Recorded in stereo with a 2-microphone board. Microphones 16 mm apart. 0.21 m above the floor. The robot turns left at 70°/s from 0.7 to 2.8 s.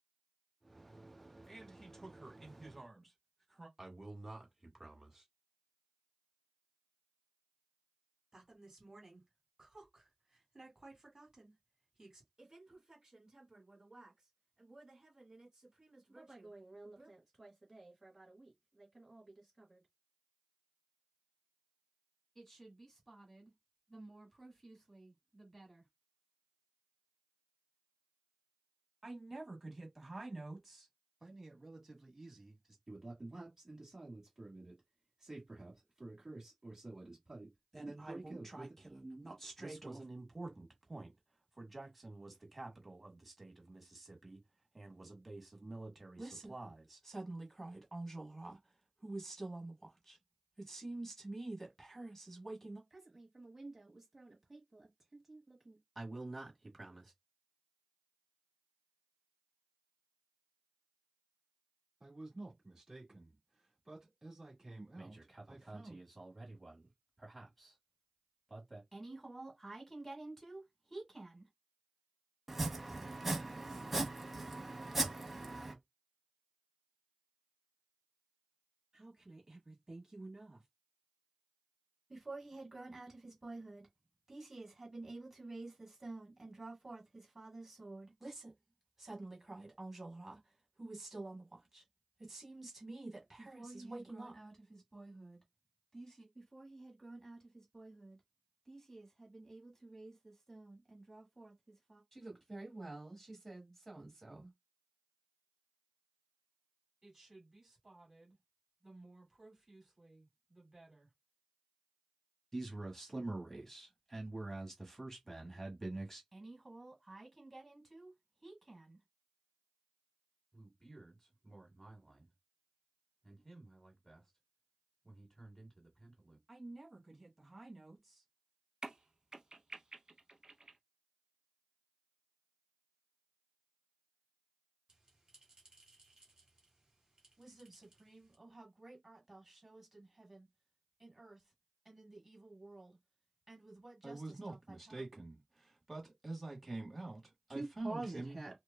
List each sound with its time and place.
1.5 s a man speaking: 100° left, 1.1 m; by 3.7 s 5° left, 1.1 m
3.8 s a man speaking: 30° right (ahead or behind), 1.3 m
8.3 s a woman speaking: 35° right (ahead or behind), 1.9 m
12.4 s a woman speaking: 40° right (ahead or behind), 1.4 m
16.1 s a woman speaking: 5° right (ahead or behind), 1.2 m
22.4 s a woman speaking: 20° left (ahead or behind), 1.4 m
29.0 s a woman speaking: 20° right (ahead or behind), 1.1 m
31.2 s a man speaking: 20° right (ahead or behind), 1.2 m
32.9 s a man speaking: 25° right (ahead or behind), 1.3 m
37.7 s a woman speaking: 15° left (ahead or behind), 1.2 m
39.6 s a man speaking: 5° right (ahead or behind), 1.0 m
46.2 s a woman speaking: 20° left (ahead or behind), 1.3 m
52.9 s a woman speaking: 15° right (ahead or behind), 1.0 m
56.0 s a man speaking: centre (ahead or behind), 1.3 m
62.0 s a man speaking: 25° right (ahead or behind), 1.6 m
65.0 s a man speaking: 5° left (ahead or behind), 1.4 m
68.9 s a woman speaking: 15° left (ahead or behind), 1.5 m
72.5 s chopping: 15° right (ahead or behind), 0.7 m
78.9 s a woman speaking: 25° right (ahead or behind), 1.0 m
82.1 s a woman speaking: 20° right (ahead or behind), 1.3 m
88.2 s a woman speaking: 15° right (ahead or behind), 1.3 m
93.4 s a woman speaking: 30° left (ahead or behind), 1.3 m
96.3 s a woman speaking: 25° left (ahead or behind), 1.1 m
102.1 s a woman speaking: 10° left (ahead or behind), 1.4 m
107.0 s a woman speaking: 25° right (ahead or behind), 1.8 m
112.5 s a man speaking: 25° left (ahead or behind), 1.1 m
116.3 s a woman speaking: centre (ahead or behind), 1.5 m
120.5 s a man speaking: 15° left (ahead or behind), 1.1 m
126.5 s a woman speaking: 5° right (ahead or behind), 1.7 m
128.8 s a crack: 50° right (ahead or behind), 0.6 m
134.9 s a bell: 40° right (ahead or behind), 1.7 m
137.4 s a woman speaking: 20° right (ahead or behind), 1.2 m
144.0 s a man speaking: 5° left (ahead or behind), 1.2 m
147.5 s a woman speaking: 20° right (ahead or behind), 1.3 m